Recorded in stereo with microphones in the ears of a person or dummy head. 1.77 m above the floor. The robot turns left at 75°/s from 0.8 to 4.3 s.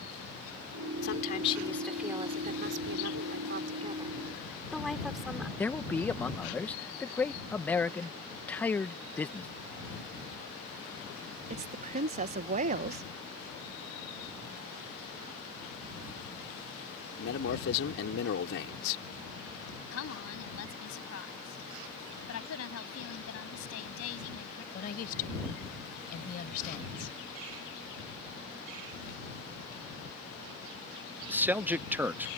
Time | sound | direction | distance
1.0 | a woman speaking | 65° left | ?
5.6 | a man speaking | 15° left (ahead or behind) | ?
11.5 | a woman speaking | 40° right (ahead or behind) | ?
17.2 | a man speaking | 60° left (ahead or behind) | ?
19.9 | a woman speaking | 80° left | ?
24.7 | a woman speaking | 45° left (ahead or behind) | ?
31.3 | a man speaking | 15° right (ahead or behind) | ?